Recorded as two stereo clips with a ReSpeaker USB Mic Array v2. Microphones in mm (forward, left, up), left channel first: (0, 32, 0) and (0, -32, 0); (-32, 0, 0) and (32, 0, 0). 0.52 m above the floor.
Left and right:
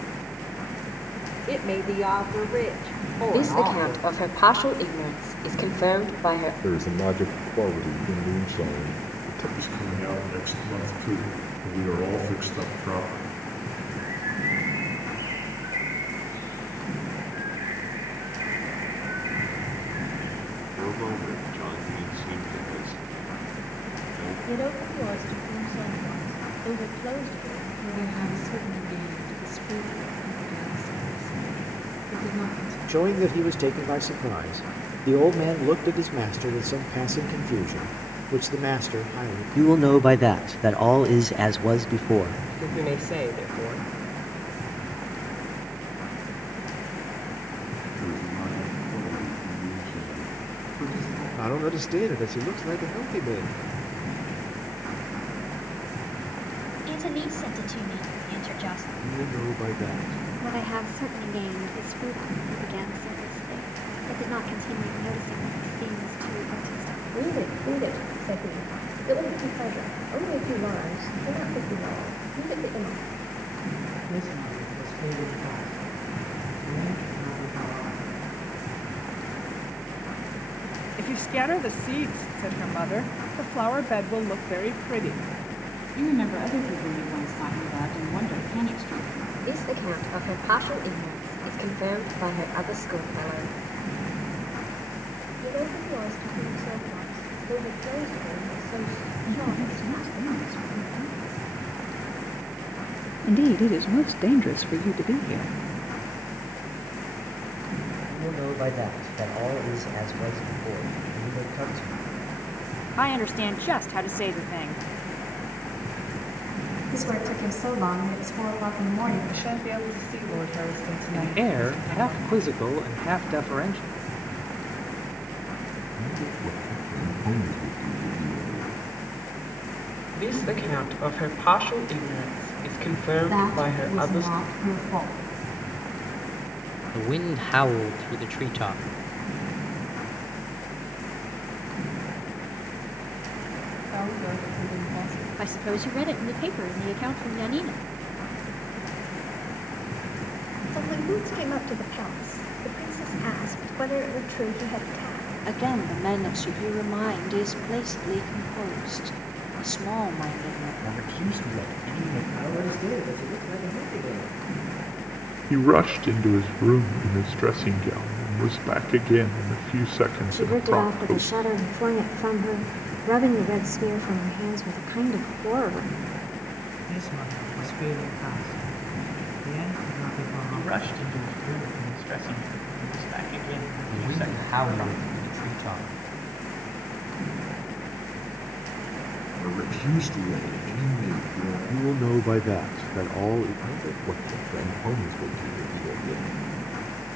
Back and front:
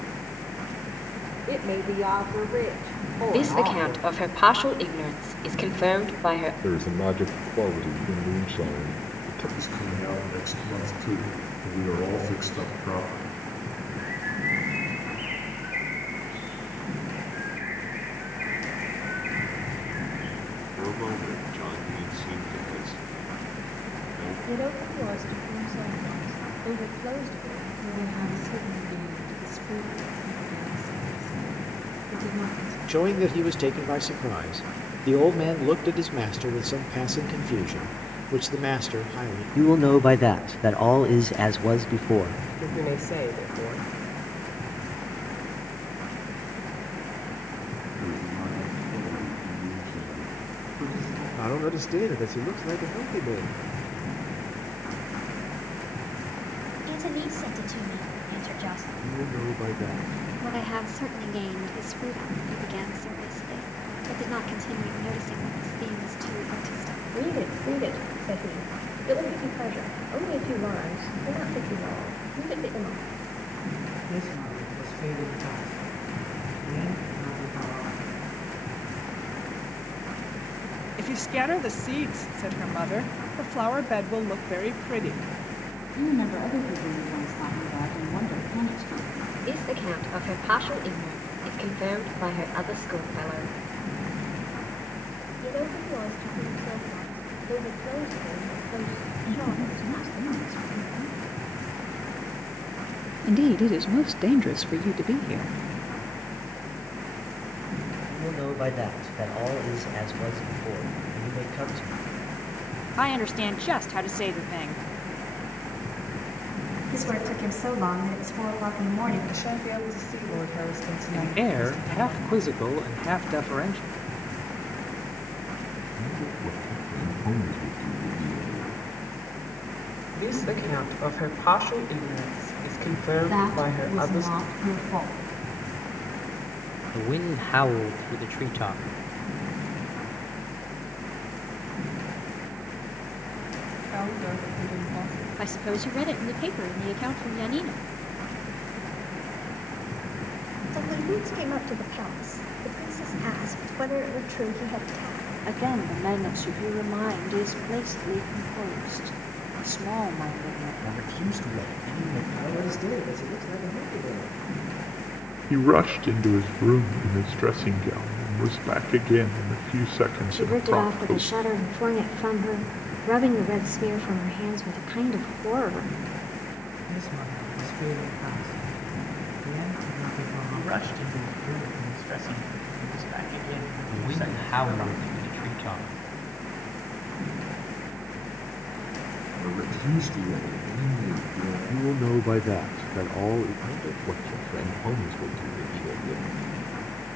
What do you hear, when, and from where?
1.5 s a woman speaking: 10° right, 1.3 m
3.3 s a woman speaking: 95° left, 1.5 m
6.6 s a man speaking: 125° left, 1.3 m
9.6 s a man speaking: 145° right, 5.5 m
14.0 s a bird: 55° right, 5 m
20.8 s a man speaking: 60° right, 1.5 m
24.5 s a woman speaking: 30° left, 2.5 m
27.8 s a woman speaking: 5° left, 7.5 m
32.9 s a man speaking: 75° right, 1.3 m
39.5 s a man speaking: 165° right, 0.7 m
42.5 s a man speaking: 160° right, 1.8 m
48.0 s a man speaking: 20° left, 4 m
51.4 s a man speaking: 165° left, 0.9 m
56.9 s a woman speaking: 15° left, 3 m
59.0 s a man speaking: 5° left, 1.0 m
60.4 s a woman speaking: 80° right, 1.2 m
67.1 s a woman speaking: 60° right, 2 m
74.1 s a man speaking: 90° right, 6.5 m
81.0 s a woman speaking: 85° left, 0.7 m
86.0 s a woman speaking: 175° left, 3 m
89.4 s a woman speaking: 60° right, 1.8 m
95.4 s a woman speaking: 125° right, 1.8 m
99.2 s a woman speaking: 175° left, 2.5 m
103.2 s a woman speaking: 70° left, 0.7 m
108.1 s a man speaking: 85° right, 3 m
113.0 s a woman speaking: 120° left, 0.8 m
116.9 s a woman speaking: 50° right, 4.5 m
119.3 s a woman speaking: 150° right, 3 m
121.1 s a man speaking: 110° right, 0.9 m
126.0 s a man speaking: 120° right, 3.5 m
130.1 s a woman speaking: 160° left, 2.5 m
133.3 s a woman speaking: 45° right, 3 m
136.9 s a man speaking: 165° left, 1.0 m
143.9 s a woman speaking: 65° right, 3 m
145.4 s a woman speaking: 120° right, 0.9 m
150.7 s a woman speaking: 35° left, 2.5 m
155.4 s a woman speaking: 15° left, 1.4 m
160.8 s a man speaking: 30° right, 3 m
162.3 s a man speaking: 150° right, 8 m
165.5 s a man speaking: 40° right, 0.8 m
170.3 s a woman speaking: 60° right, 1.1 m
176.9 s a man speaking: 5° right, 4 m
180.5 s a man speaking: 25° right, 3.5 m
183.9 s a man speaking: 120° right, 3 m
189.4 s a man speaking: 5° right, 5 m
191.7 s a man speaking: 150° left, 0.8 m
193.6 s a man speaking: 120° right, 1.8 m